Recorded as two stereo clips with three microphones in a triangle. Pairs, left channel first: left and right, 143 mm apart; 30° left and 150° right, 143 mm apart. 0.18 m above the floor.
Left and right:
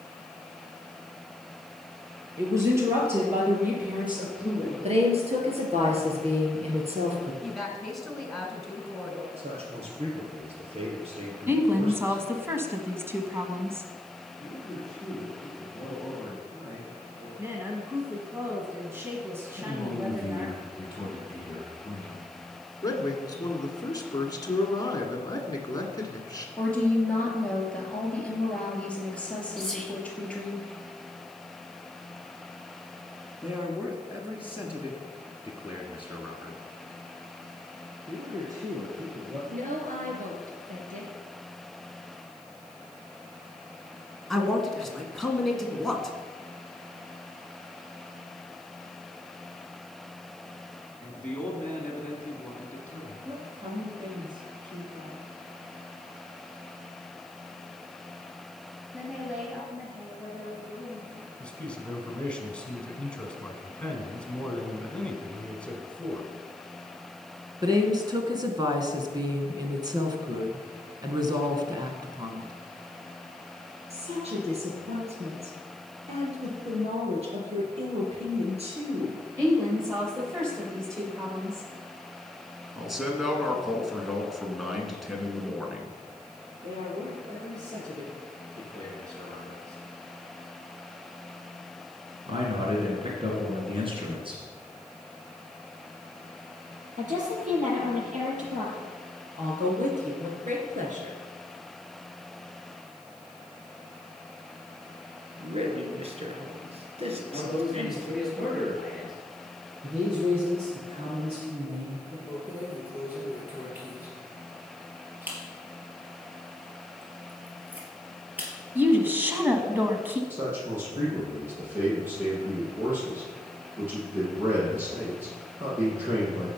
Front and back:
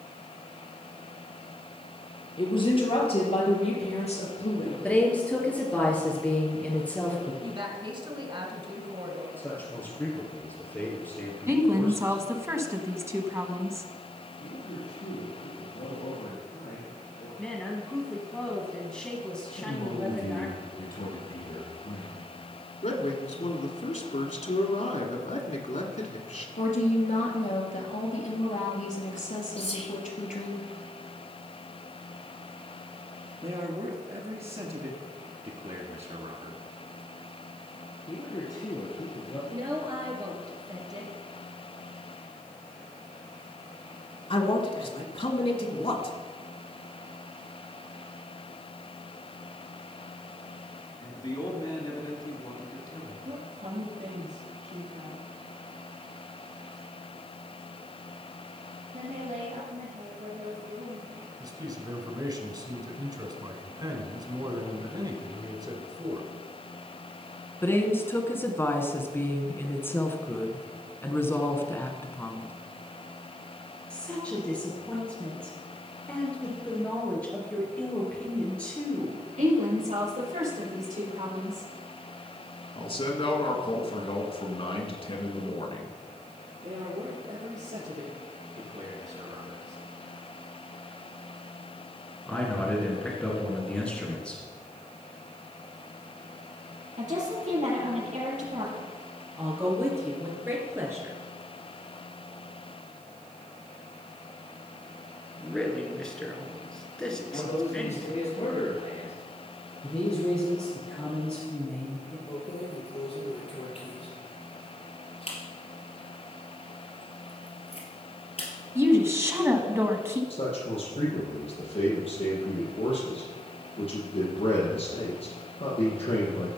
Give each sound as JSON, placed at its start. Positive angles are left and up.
{"t": 2.4, "sound": "a woman speaking", "azimuth_deg": -25, "distance_m": 3.5}
{"t": 4.8, "sound": "a woman speaking", "azimuth_deg": -50, "distance_m": 3.0}
{"t": 7.4, "sound": "a woman speaking", "azimuth_deg": 180, "distance_m": 2.0}
{"t": 9.4, "sound": "a man speaking", "azimuth_deg": -50, "distance_m": 3.5}
{"t": 11.5, "sound": "a woman speaking", "azimuth_deg": -130, "distance_m": 1.2}
{"t": 14.4, "sound": "a man speaking", "azimuth_deg": 0, "distance_m": 5.5}
{"t": 17.4, "sound": "a woman speaking", "azimuth_deg": -45, "distance_m": 1.7}
{"t": 19.5, "sound": "a man speaking", "azimuth_deg": 30, "distance_m": 5.0}
{"t": 22.8, "sound": "a man speaking", "azimuth_deg": 35, "distance_m": 1.7}
{"t": 26.6, "sound": "a woman speaking", "azimuth_deg": 10, "distance_m": 3.0}
{"t": 29.6, "sound": "whispering", "azimuth_deg": 5, "distance_m": 2.5}
{"t": 33.4, "sound": "a man speaking", "azimuth_deg": -165, "distance_m": 1.4}
{"t": 38.1, "sound": "a man speaking", "azimuth_deg": -30, "distance_m": 2.0}
{"t": 39.5, "sound": "a woman speaking", "azimuth_deg": -90, "distance_m": 3.0}
{"t": 44.3, "sound": "a man speaking", "azimuth_deg": 5, "distance_m": 1.8}
{"t": 51.0, "sound": "a man speaking", "azimuth_deg": 15, "distance_m": 1.9}
{"t": 53.2, "sound": "a woman speaking", "azimuth_deg": -140, "distance_m": 3.0}
{"t": 58.9, "sound": "a woman speaking", "azimuth_deg": -170, "distance_m": 3.0}
{"t": 61.4, "sound": "a man speaking", "azimuth_deg": 170, "distance_m": 1.7}
{"t": 67.6, "sound": "a woman speaking", "azimuth_deg": -40, "distance_m": 1.6}
{"t": 73.9, "sound": "a woman speaking", "azimuth_deg": -50, "distance_m": 3.5}
{"t": 79.4, "sound": "a woman speaking", "azimuth_deg": -155, "distance_m": 4.5}
{"t": 82.8, "sound": "a man speaking", "azimuth_deg": 0, "distance_m": 2.0}
{"t": 86.6, "sound": "a man speaking", "azimuth_deg": -120, "distance_m": 4.5}
{"t": 92.3, "sound": "a man speaking", "azimuth_deg": -50, "distance_m": 2.5}
{"t": 97.0, "sound": "a woman speaking", "azimuth_deg": -120, "distance_m": 6.0}
{"t": 99.4, "sound": "a woman speaking", "azimuth_deg": -80, "distance_m": 3.5}
{"t": 105.4, "sound": "a man speaking", "azimuth_deg": -55, "distance_m": 2.5}
{"t": 107.3, "sound": "a man speaking", "azimuth_deg": 0, "distance_m": 4.0}
{"t": 109.8, "sound": "a man speaking", "azimuth_deg": -50, "distance_m": 3.5}
{"t": 112.3, "sound": "keys jangling", "azimuth_deg": -15, "distance_m": 3.0}
{"t": 118.8, "sound": "a woman speaking", "azimuth_deg": -135, "distance_m": 1.3}
{"t": 120.3, "sound": "a man speaking", "azimuth_deg": -15, "distance_m": 5.0}